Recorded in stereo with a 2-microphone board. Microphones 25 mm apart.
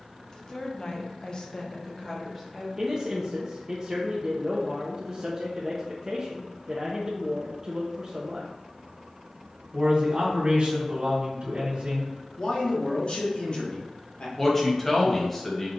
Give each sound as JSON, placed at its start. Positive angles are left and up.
{"t": 0.3, "sound": "a woman speaking", "side_deg": 30, "distance_m": 0.9}
{"t": 2.8, "sound": "a man speaking", "side_deg": -25, "distance_m": 0.6}
{"t": 9.7, "sound": "a man speaking", "side_deg": -55, "distance_m": 1.3}
{"t": 12.4, "sound": "a man speaking", "side_deg": 45, "distance_m": 1.2}
{"t": 14.4, "sound": "a man speaking", "side_deg": 10, "distance_m": 1.1}